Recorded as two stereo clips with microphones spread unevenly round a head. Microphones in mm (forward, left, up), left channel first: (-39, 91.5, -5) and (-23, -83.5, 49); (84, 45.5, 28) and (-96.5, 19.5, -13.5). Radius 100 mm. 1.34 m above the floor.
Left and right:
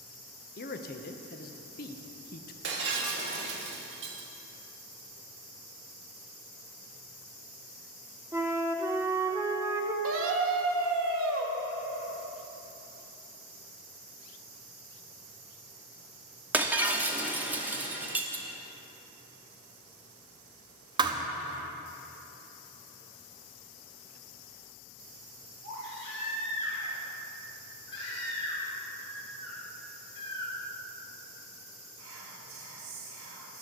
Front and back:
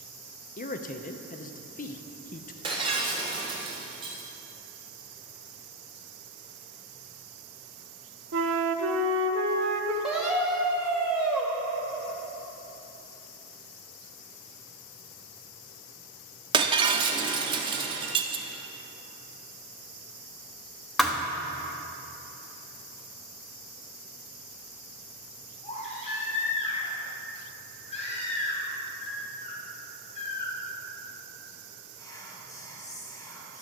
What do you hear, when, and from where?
0.6 s a man speaking: 60° left, 0.9 m
2.6 s breaking glass: 100° right, 2.5 m
8.3 s a flute: 165° right, 1.2 m
10.0 s a scream: 85° right, 1.8 m
16.5 s breaking glass: 105° right, 0.9 m
21.0 s a thud: 65° right, 0.8 m
25.6 s a baby crying: 60° left, 5.5 m
32.0 s whispering: 65° right, 1.9 m